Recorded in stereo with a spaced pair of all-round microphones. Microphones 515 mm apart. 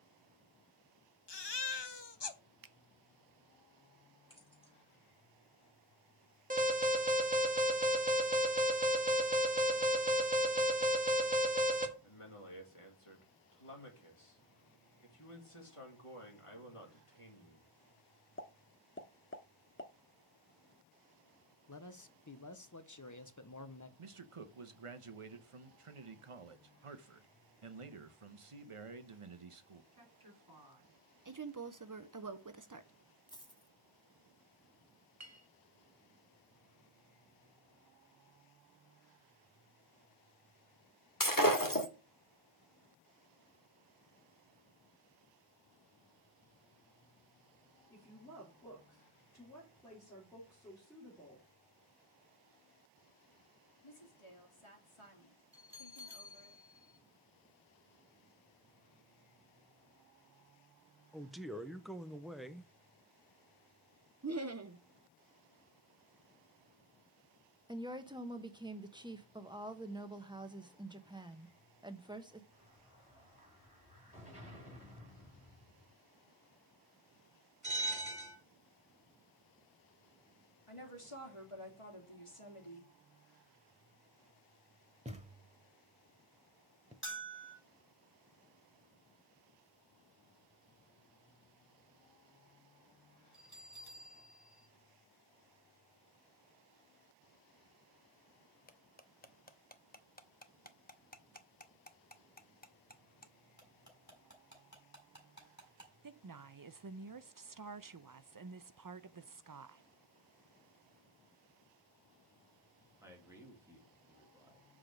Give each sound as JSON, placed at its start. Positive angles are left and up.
{"t": 1.3, "sound": "a baby crying", "side_deg": 50, "distance_m": 0.7}
{"t": 2.6, "sound": "a finger snap", "side_deg": -40, "distance_m": 0.6}
{"t": 4.3, "sound": "keys jangling", "side_deg": 10, "distance_m": 4.0}
{"t": 6.5, "sound": "an alarm", "side_deg": -15, "distance_m": 1.7}
{"t": 12.0, "sound": "a man speaking", "side_deg": 70, "distance_m": 2.5}
{"t": 18.4, "sound": "a pop", "side_deg": 25, "distance_m": 0.7}
{"t": 21.7, "sound": "a man speaking", "side_deg": 35, "distance_m": 0.8}
{"t": 24.0, "sound": "a man speaking", "side_deg": -70, "distance_m": 0.9}
{"t": 29.9, "sound": "a woman speaking", "side_deg": -40, "distance_m": 3.5}
{"t": 31.2, "sound": "a woman speaking", "side_deg": -35, "distance_m": 0.8}
{"t": 33.3, "sound": "a dropped coin", "side_deg": 10, "distance_m": 1.0}
{"t": 35.2, "sound": "a clink", "side_deg": -30, "distance_m": 0.9}
{"t": 41.2, "sound": "breaking glass", "side_deg": 35, "distance_m": 1.7}
{"t": 47.9, "sound": "a woman speaking", "side_deg": 5, "distance_m": 3.5}
{"t": 53.8, "sound": "a woman speaking", "side_deg": 65, "distance_m": 2.5}
{"t": 55.5, "sound": "a bell", "side_deg": -30, "distance_m": 2.5}
{"t": 61.1, "sound": "a man speaking", "side_deg": 0, "distance_m": 0.7}
{"t": 64.2, "sound": "laughter", "side_deg": -30, "distance_m": 0.7}
{"t": 67.7, "sound": "a woman speaking", "side_deg": -10, "distance_m": 1.0}
{"t": 72.5, "sound": "an explosion", "side_deg": 25, "distance_m": 4.5}
{"t": 77.6, "sound": "a bell", "side_deg": -35, "distance_m": 4.0}
{"t": 80.7, "sound": "a woman speaking", "side_deg": 70, "distance_m": 2.5}
{"t": 85.0, "sound": "a thud", "side_deg": -15, "distance_m": 0.9}
{"t": 87.0, "sound": "a bell", "side_deg": 20, "distance_m": 4.0}
{"t": 93.3, "sound": "a bell", "side_deg": 30, "distance_m": 2.5}
{"t": 98.7, "sound": "cutlery clinking", "side_deg": 15, "distance_m": 0.7}
{"t": 103.6, "sound": "cutlery clinking", "side_deg": 30, "distance_m": 4.0}
{"t": 106.0, "sound": "a woman speaking", "side_deg": -40, "distance_m": 0.5}
{"t": 113.0, "sound": "a man speaking", "side_deg": -5, "distance_m": 2.0}